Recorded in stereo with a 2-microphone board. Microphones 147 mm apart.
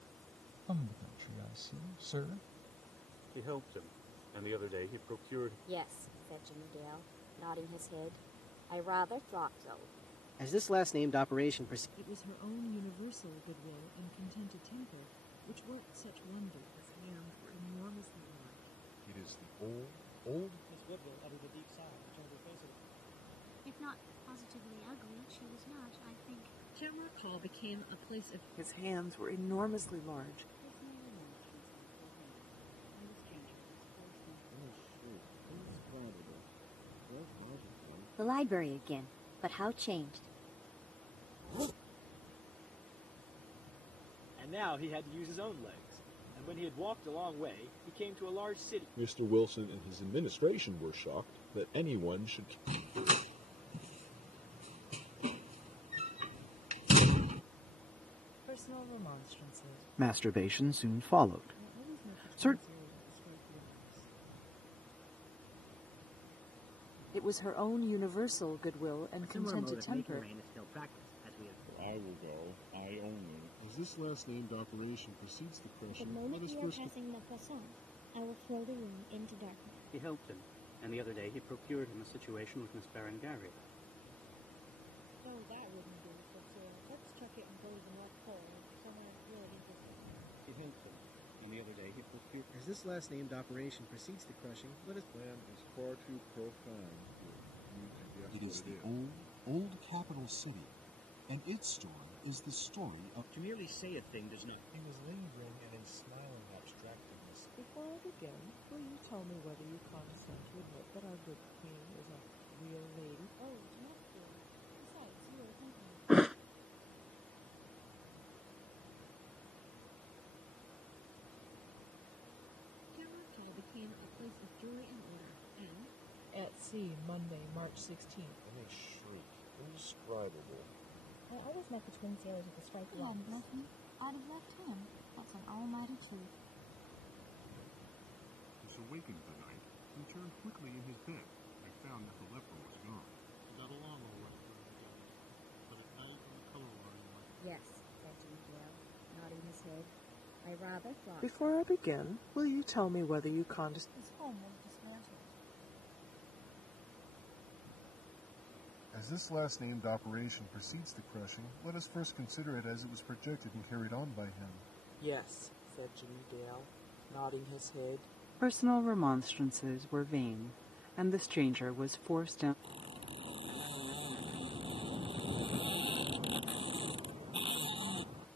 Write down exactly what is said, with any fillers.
From the country, I see. Sir? He helped him, and the other day he procured... Yes, said Jimmie Dale, nodding his head. I rather thought so. As this last-named operation proceeded... It was her own universal goodwill and contented temper which worked such wonders. His hands were enormously large. It is the old, old... Miss Woodville uttered a deep sigh and turned her face away. If not positively ugly, she was not, I think. Shamrock Hall became a place of... His hands were enormously large. The library again, but how changed. And now he had to use his own legs. And when he had walked a long way, he came to a large city. Mister Wilson and his administration were shocked that anyone should... Personal remonstrances. Masturbation soon followed. Cert It was her own universal goodwill and contented temper. I will go. I only. As this last-named operation precedes the question, the moment we are passing the croissant, I will throw the room into darkness. He helped him, and the other day he procured him a situation with Miss Berengaria. No, that wouldn't do, but uh, let's chuck it and go to the North Pole somewhere really interesting. He helped him, and the other day he procured... As this last-named operation precedes the crushing, let us... plan is far too profound. It is the old, old capital city, and its story is the story of... To merely say a thing does not... He was lingering and in smiling abstractedness. Before I begin, will you tell me whether you consent to admit that our good queen is a real lady? Oh, not good. Besides, you are thinking... Shamrock Hall became a place of joy and order, and... At sea, Monday, March sixteenth. And they shriek. Indescribable. I always met the twin sailors at the strike once. He hadn't left me. I'd have left him. That's an almighty truth. He was awakened the night and turned quickly in his bed and found that the leper was gone. He got along all right during the day, but at night when the color line went... Yes, said Jimmie Dale, nodding his head. I rather thought... Before I begin, will you tell me whether you condescend... His home was dismantled. As this last-named operation precedes the crushing, let us first consider it as it was projected and carried on by him. Yes, said Jimmie Dale, nodding his head. Personal remonstrances were vain, and the stranger was forced down...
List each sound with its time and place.
0.7 s a man speaking: 35° right (ahead or behind)
3.4 s a man speaking: 30° right (ahead or behind)
5.7 s a woman speaking: 30° right (ahead or behind)
10.4 s a man speaking: 5° left (ahead or behind)
12.0 s a woman speaking: 45° left (ahead or behind)
16.8 s a woman speaking: 15° right (ahead or behind)
19.1 s a man speaking: 10° left (ahead or behind)
20.7 s a man speaking: 65° left (ahead or behind)
23.6 s a woman speaking: 5° right (ahead or behind)
26.8 s a woman speaking: 75° left (ahead or behind)
28.6 s a woman speaking: 15° left (ahead or behind)
30.6 s a woman speaking: 70° left (ahead or behind)
34.5 s a man speaking: 55° right (ahead or behind)
38.2 s a woman speaking: 10° right (ahead or behind)
41.4 s a zipper: 35° right (ahead or behind)
44.4 s a man speaking: 10° right (ahead or behind)
49.0 s a man speaking: 50° right (ahead or behind)
52.7 s a dog barking: 55° right (ahead or behind)
58.5 s a woman speaking: 55° left (ahead or behind)
60.0 s a man speaking: 10° right (ahead or behind)
61.6 s a woman speaking: 60° right (ahead or behind)
67.1 s a woman speaking: 25° left (ahead or behind)
69.2 s a man speaking: 5° right (ahead or behind)
71.7 s a man speaking: 75° right (ahead or behind)
73.6 s a man speaking: 50° left (ahead or behind)
75.9 s a woman speaking: 55° right (ahead or behind)
79.9 s a man speaking: 10° left (ahead or behind)
85.2 s a woman speaking: 70° right (ahead or behind)
90.5 s a man speaking: 55° right (ahead or behind)
92.5 s a man speaking: centre (ahead or behind)
95.1 s a man speaking: 5° right (ahead or behind)
98.3 s a man speaking: 45° right (ahead or behind)
103.3 s a man speaking: 70° left (ahead or behind)
104.7 s a man speaking: 65° right (ahead or behind)
107.6 s a woman speaking: 15° left (ahead or behind)
113.4 s a woman speaking: 45° right (ahead or behind)
116.1 s a thud: 5° right (ahead or behind)
122.9 s a woman speaking: 80° right
126.3 s a woman speaking: 50° right (ahead or behind)
128.4 s a man speaking: 55° right (ahead or behind)
131.3 s a woman speaking: 55° left (ahead or behind)
132.8 s a woman speaking: 30° right (ahead or behind)
138.6 s a man speaking: 15° right (ahead or behind)
143.5 s a man speaking: 35° right (ahead or behind)
147.4 s a woman speaking: 20° right (ahead or behind)
151.2 s a woman speaking: 20° left (ahead or behind)
153.9 s a woman speaking: 25° right (ahead or behind)
158.9 s a man speaking: 20° left (ahead or behind)
165.0 s a woman speaking: 30° left (ahead or behind)
168.4 s a woman speaking: 10° right (ahead or behind)
172.6 s a squeak: 35° right (ahead or behind)